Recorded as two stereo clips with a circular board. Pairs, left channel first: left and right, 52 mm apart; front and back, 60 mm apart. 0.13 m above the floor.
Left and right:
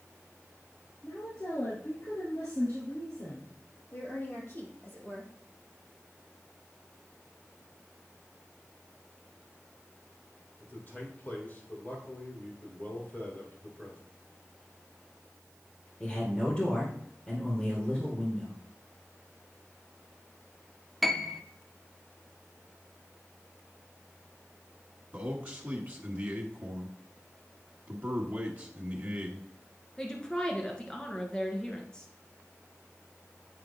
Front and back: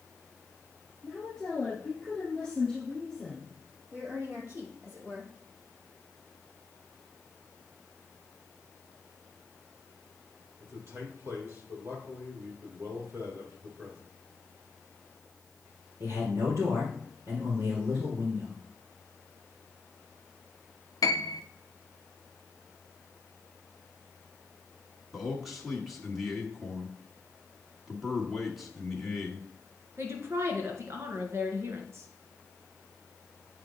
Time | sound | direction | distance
1.0 | a woman speaking | 80° left | 3 m
3.9 | a woman speaking | 130° left | 3 m
10.6 | a man speaking | 140° left | 3.5 m
16.0 | a man speaking | 155° left | 3 m
21.0 | a piano | straight ahead | 0.6 m
25.1 | a man speaking | 95° right | 1.4 m
30.0 | a woman speaking | 160° left | 1.7 m